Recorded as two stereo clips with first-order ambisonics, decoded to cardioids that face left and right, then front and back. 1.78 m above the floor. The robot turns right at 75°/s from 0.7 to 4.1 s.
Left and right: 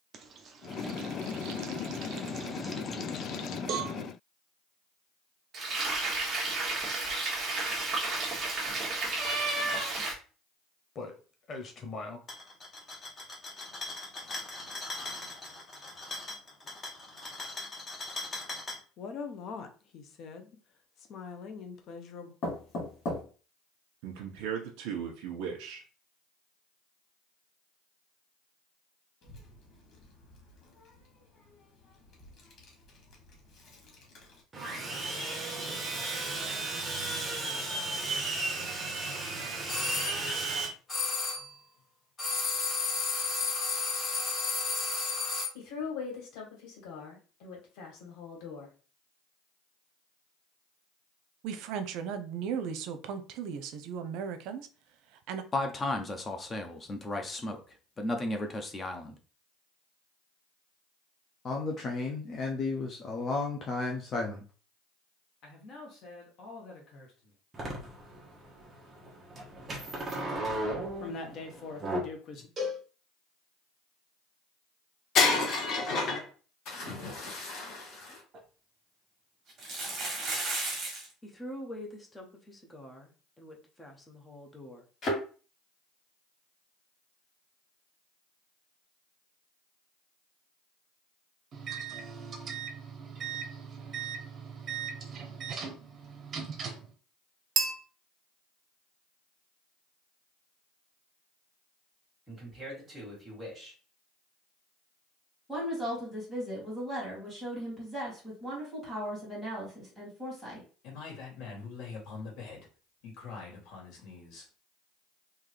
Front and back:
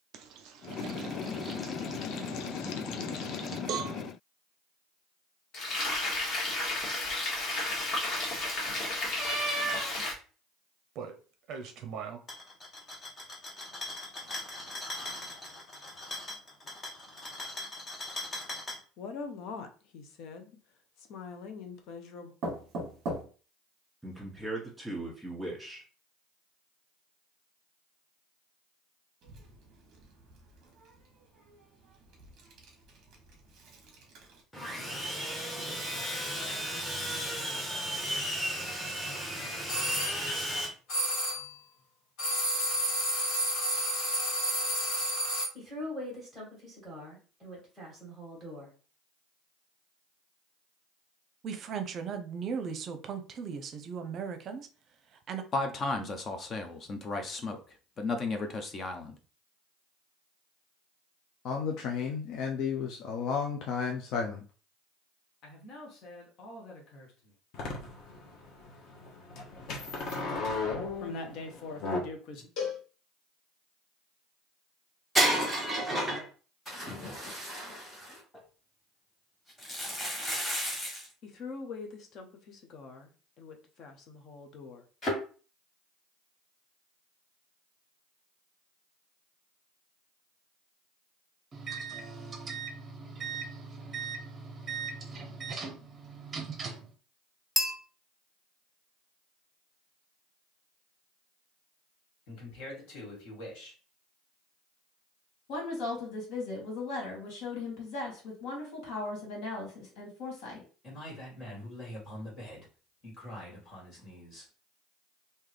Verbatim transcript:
But as to my What a lot, he said, smiling in pleasurable. You can compare the two if you wish. He threw away the stump of his cigar and went to fasten the hall door. We French are not nearly so punctilious as you Americans, and five times I saw sails and thrice smoke, but nothing ever touched the island. On the train, Andy was a long time silent. I have now said all that occurs to me. From that day forth, the Duke was... He threw away the stump of his cigar and went to fasten the hall door. And compare the two if you wish. One result of this visit was a letter which showed him possessed with wonderful powers of analysis and foresight. "Am I that man who lay upon the bed?" he cried upon his knees.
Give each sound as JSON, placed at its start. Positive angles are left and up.
{"t": 0.1, "sound": "frying", "azimuth_deg": -150, "distance_m": 0.6}
{"t": 3.7, "sound": "a cowbell", "azimuth_deg": -130, "distance_m": 0.5}
{"t": 5.5, "sound": "frying", "azimuth_deg": -35, "distance_m": 1.3}
{"t": 9.1, "sound": "a cat meowing", "azimuth_deg": -15, "distance_m": 2.5}
{"t": 10.9, "sound": "a man speaking", "azimuth_deg": 145, "distance_m": 0.8}
{"t": 12.3, "sound": "a rattle", "azimuth_deg": 45, "distance_m": 0.8}
{"t": 19.0, "sound": "a woman speaking", "azimuth_deg": 40, "distance_m": 0.7}
{"t": 22.4, "sound": "knocking", "azimuth_deg": 130, "distance_m": 1.8}
{"t": 24.0, "sound": "a man speaking", "azimuth_deg": -85, "distance_m": 1.2}
{"t": 29.2, "sound": "a child speaking", "azimuth_deg": 130, "distance_m": 1.6}
{"t": 34.5, "sound": "sawing", "azimuth_deg": -75, "distance_m": 0.9}
{"t": 39.7, "sound": "a doorbell", "azimuth_deg": 25, "distance_m": 1.7}
{"t": 45.5, "sound": "a woman speaking", "azimuth_deg": 100, "distance_m": 2.0}
{"t": 51.4, "sound": "a woman speaking", "azimuth_deg": -120, "distance_m": 0.6}
{"t": 55.5, "sound": "a man speaking", "azimuth_deg": 30, "distance_m": 0.5}
{"t": 61.5, "sound": "a man speaking", "azimuth_deg": 30, "distance_m": 0.6}
{"t": 65.4, "sound": "a man speaking", "azimuth_deg": 45, "distance_m": 1.0}
{"t": 67.5, "sound": "a door slam", "azimuth_deg": -20, "distance_m": 1.1}
{"t": 71.0, "sound": "a man speaking", "azimuth_deg": 35, "distance_m": 0.9}
{"t": 72.6, "sound": "a cowbell", "azimuth_deg": -25, "distance_m": 1.7}
{"t": 75.2, "sound": "breaking glass", "azimuth_deg": 100, "distance_m": 1.1}
{"t": 76.7, "sound": "a splash", "azimuth_deg": 70, "distance_m": 2.5}
{"t": 78.3, "sound": "crumpling", "azimuth_deg": -65, "distance_m": 1.7}
{"t": 81.2, "sound": "a woman speaking", "azimuth_deg": 15, "distance_m": 0.7}
{"t": 85.0, "sound": "a thud", "azimuth_deg": 50, "distance_m": 2.0}
{"t": 91.5, "sound": "a microwave", "azimuth_deg": -125, "distance_m": 0.7}
{"t": 97.6, "sound": "a bell", "azimuth_deg": -80, "distance_m": 0.7}
{"t": 102.3, "sound": "a man speaking", "azimuth_deg": -5, "distance_m": 2.0}
{"t": 105.5, "sound": "a woman speaking", "azimuth_deg": 10, "distance_m": 2.0}
{"t": 110.8, "sound": "a man speaking", "azimuth_deg": 65, "distance_m": 2.0}